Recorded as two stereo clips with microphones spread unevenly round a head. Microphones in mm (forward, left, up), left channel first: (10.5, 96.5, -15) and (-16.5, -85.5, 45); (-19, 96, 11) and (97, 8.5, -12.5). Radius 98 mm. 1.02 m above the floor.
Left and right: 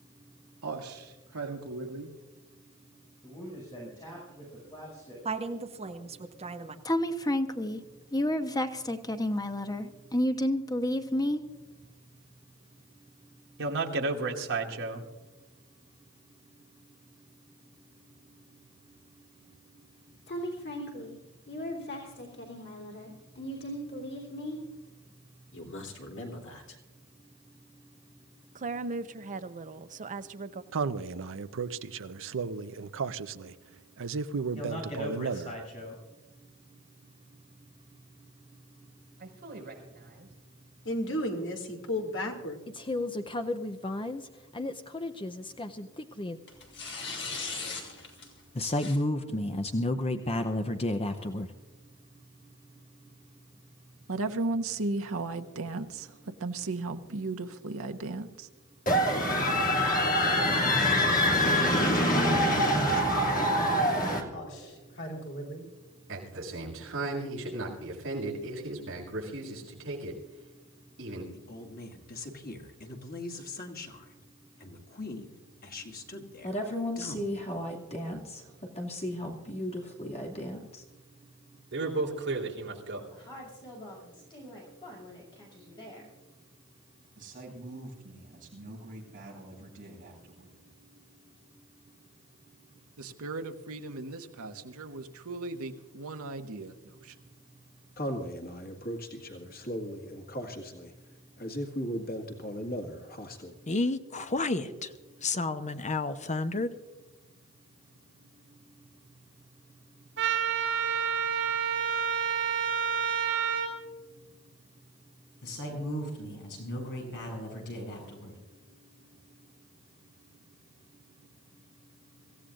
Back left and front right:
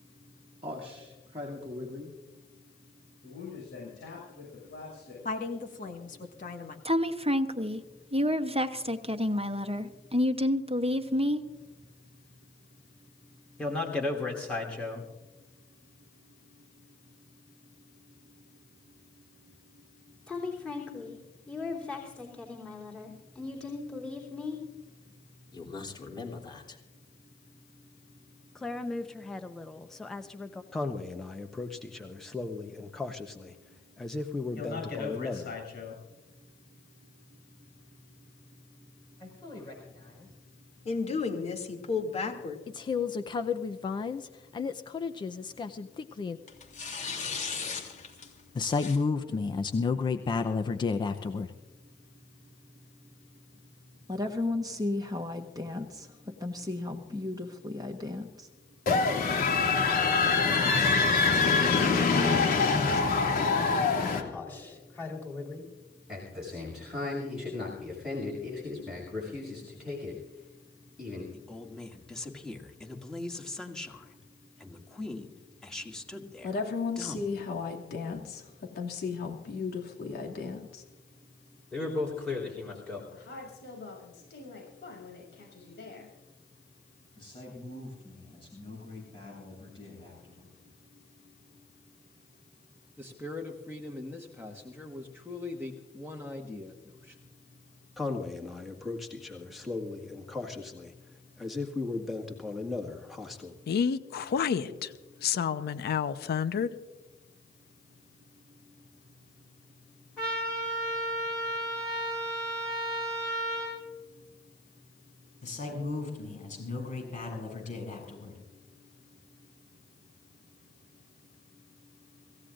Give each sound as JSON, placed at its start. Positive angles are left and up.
{"t": 0.6, "sound": "a man speaking", "azimuth_deg": -90, "distance_m": 1.7}
{"t": 3.2, "sound": "a man speaking", "azimuth_deg": 145, "distance_m": 6.5}
{"t": 5.2, "sound": "a woman speaking", "azimuth_deg": -160, "distance_m": 1.4}
{"t": 6.8, "sound": "a woman speaking", "azimuth_deg": 10, "distance_m": 1.0}
{"t": 13.6, "sound": "a man speaking", "azimuth_deg": -130, "distance_m": 2.0}
{"t": 20.3, "sound": "a woman speaking", "azimuth_deg": 55, "distance_m": 3.5}
{"t": 25.5, "sound": "a man speaking", "azimuth_deg": 80, "distance_m": 3.0}
{"t": 28.6, "sound": "a woman speaking", "azimuth_deg": -105, "distance_m": 0.7}
{"t": 30.7, "sound": "a man speaking", "azimuth_deg": -125, "distance_m": 0.8}
{"t": 34.5, "sound": "a man speaking", "azimuth_deg": 135, "distance_m": 7.5}
{"t": 39.2, "sound": "a man speaking", "azimuth_deg": -145, "distance_m": 5.0}
{"t": 40.9, "sound": "a woman speaking", "azimuth_deg": 100, "distance_m": 2.5}
{"t": 42.7, "sound": "a woman speaking", "azimuth_deg": 85, "distance_m": 0.6}
{"t": 46.5, "sound": "tearing paper", "azimuth_deg": 105, "distance_m": 3.0}
{"t": 48.5, "sound": "a man speaking", "azimuth_deg": 85, "distance_m": 0.7}
{"t": 54.1, "sound": "a woman speaking", "azimuth_deg": -95, "distance_m": 1.1}
{"t": 58.9, "sound": "a scream", "azimuth_deg": 125, "distance_m": 3.0}
{"t": 64.3, "sound": "a man speaking", "azimuth_deg": 65, "distance_m": 4.0}
{"t": 66.1, "sound": "a man speaking", "azimuth_deg": -125, "distance_m": 6.0}
{"t": 71.3, "sound": "a woman speaking", "azimuth_deg": 55, "distance_m": 2.0}
{"t": 76.4, "sound": "a woman speaking", "azimuth_deg": 135, "distance_m": 2.5}
{"t": 81.7, "sound": "a man speaking", "azimuth_deg": -130, "distance_m": 3.5}
{"t": 83.1, "sound": "a woman speaking", "azimuth_deg": 145, "distance_m": 6.0}
{"t": 87.2, "sound": "a man speaking", "azimuth_deg": -150, "distance_m": 8.0}
{"t": 93.0, "sound": "a man speaking", "azimuth_deg": -110, "distance_m": 1.3}
{"t": 98.0, "sound": "a man speaking", "azimuth_deg": 50, "distance_m": 1.8}
{"t": 103.7, "sound": "a woman speaking", "azimuth_deg": 130, "distance_m": 0.8}
{"t": 110.2, "sound": "a trumpet", "azimuth_deg": -130, "distance_m": 5.0}
{"t": 115.4, "sound": "a man speaking", "azimuth_deg": 105, "distance_m": 8.0}